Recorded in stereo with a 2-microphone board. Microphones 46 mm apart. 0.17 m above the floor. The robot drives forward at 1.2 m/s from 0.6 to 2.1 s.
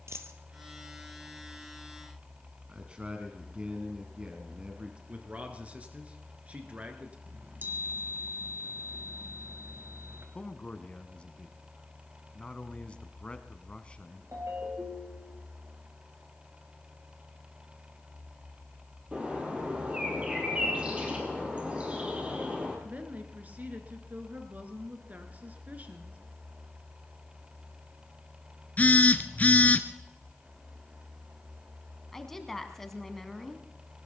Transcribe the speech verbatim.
I tried it again and again, and every With Rob's assistance, she dragged the. T- Pomogorlia is a big deal. Not only is the breadth of Russia and Then they proceeded to fill her bosom with dark suspicions. I did that, says my memory.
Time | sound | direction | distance
0.1 | a dropped coin | 75° right (ahead or behind) | 1.4 m
2.7 | a man speaking | 25° right (ahead or behind) | 1.7 m
5.1 | a man speaking | 30° right (ahead or behind) | 2.5 m
7.3 | a chime | 45° right (ahead or behind) | 2.5 m
10.3 | a man speaking | 25° left (ahead or behind) | 1.2 m
14.3 | a ringtone | 70° right (ahead or behind) | 3.5 m
19.1 | a bird | 25° right (ahead or behind) | 4.5 m
22.9 | a woman speaking | 35° right (ahead or behind) | 2.5 m
28.8 | a phone buzzing | 35° left (ahead or behind) | 0.9 m
32.1 | a woman speaking | 10° left (ahead or behind) | 1.5 m